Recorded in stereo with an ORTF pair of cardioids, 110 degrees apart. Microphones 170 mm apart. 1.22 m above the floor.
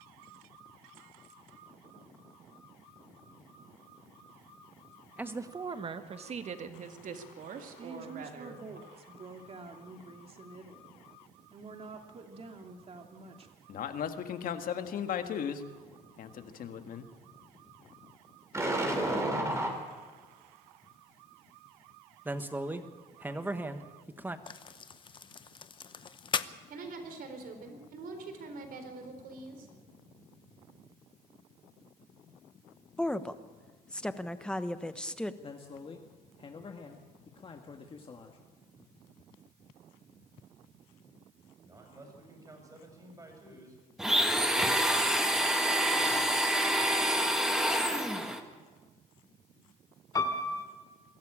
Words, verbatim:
As the former proceeded in his discourse, or rather, revolts broke out in Greece and Italy, and were not put down without much. Not unless we can count seventeen by twos, answered the Tin Woodman. Then slowly, hand over hand, he climbed. Can I have the shutters open? And won't you turn my bed a little, please? Horrible. Stepan Arkadyevitch stood. Then slowly, hand over hand, he climbed toward the fuselage. Not unless we can count seventeen by twos.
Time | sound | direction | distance
5.2 | a woman speaking | 10° right | 1.1 m
7.8 | a woman speaking | 35° right | 2.5 m
13.7 | a man speaking | 55° left | 1.7 m
18.5 | an explosion | 15° right | 3.5 m
22.2 | a man speaking | 10° right | 1.4 m
24.5 | frying | 30° left | 0.7 m
26.7 | a woman speaking | 60° right | 4 m
33.0 | a woman speaking | 5° left | 1.0 m
35.4 | a man speaking | 30° left | 1.6 m
41.6 | a man speaking | 20° right | 6.5 m
44.0 | a blender | 5° right | 1.7 m
50.1 | a piano | 20° left | 2.5 m